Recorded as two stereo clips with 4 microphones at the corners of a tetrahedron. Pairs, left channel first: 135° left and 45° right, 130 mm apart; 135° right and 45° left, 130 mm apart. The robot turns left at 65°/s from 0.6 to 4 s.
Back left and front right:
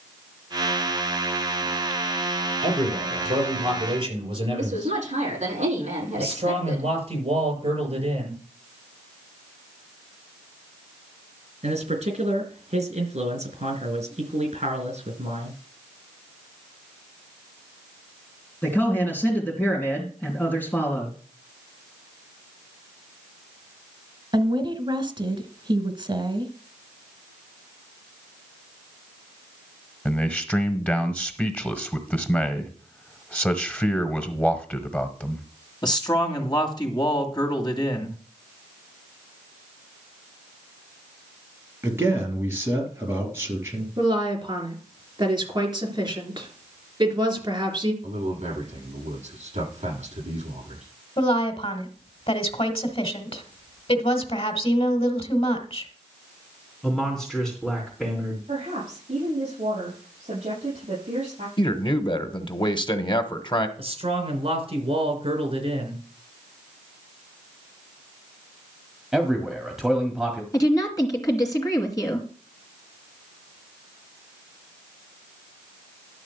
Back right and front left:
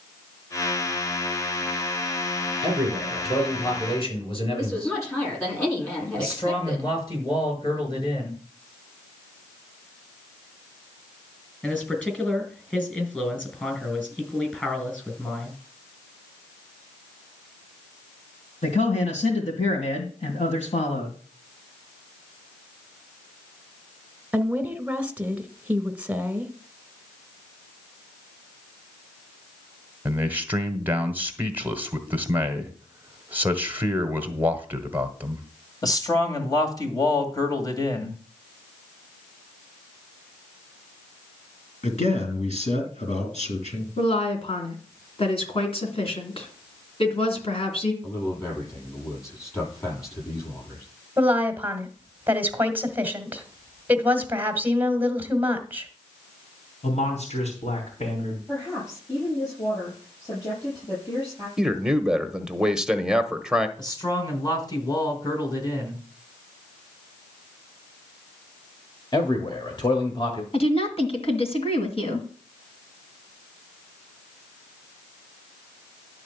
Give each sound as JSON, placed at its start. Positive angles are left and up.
{"t": 2.6, "sound": "a man speaking", "azimuth_deg": 0, "distance_m": 5.5}
{"t": 4.6, "sound": "a woman speaking", "azimuth_deg": -65, "distance_m": 9.5}
{"t": 6.2, "sound": "a man speaking", "azimuth_deg": -80, "distance_m": 7.0}
{"t": 11.6, "sound": "a man speaking", "azimuth_deg": -55, "distance_m": 3.5}
{"t": 18.6, "sound": "a man speaking", "azimuth_deg": -150, "distance_m": 2.5}
{"t": 24.3, "sound": "a woman speaking", "azimuth_deg": -30, "distance_m": 1.3}
{"t": 30.1, "sound": "a man speaking", "azimuth_deg": 90, "distance_m": 1.3}
{"t": 35.8, "sound": "a man speaking", "azimuth_deg": 175, "distance_m": 2.0}
{"t": 41.8, "sound": "a man speaking", "azimuth_deg": -115, "distance_m": 3.5}
{"t": 44.0, "sound": "a woman speaking", "azimuth_deg": -95, "distance_m": 3.5}
{"t": 48.0, "sound": "a man speaking", "azimuth_deg": -70, "distance_m": 9.5}
{"t": 51.2, "sound": "a woman speaking", "azimuth_deg": 120, "distance_m": 1.8}
{"t": 56.8, "sound": "a man speaking", "azimuth_deg": -140, "distance_m": 3.0}
{"t": 58.5, "sound": "a woman speaking", "azimuth_deg": -70, "distance_m": 6.5}
{"t": 61.6, "sound": "a man speaking", "azimuth_deg": 125, "distance_m": 1.1}
{"t": 63.8, "sound": "a man speaking", "azimuth_deg": -80, "distance_m": 4.0}
{"t": 69.1, "sound": "a man speaking", "azimuth_deg": -130, "distance_m": 1.7}
{"t": 70.5, "sound": "a woman speaking", "azimuth_deg": -165, "distance_m": 2.5}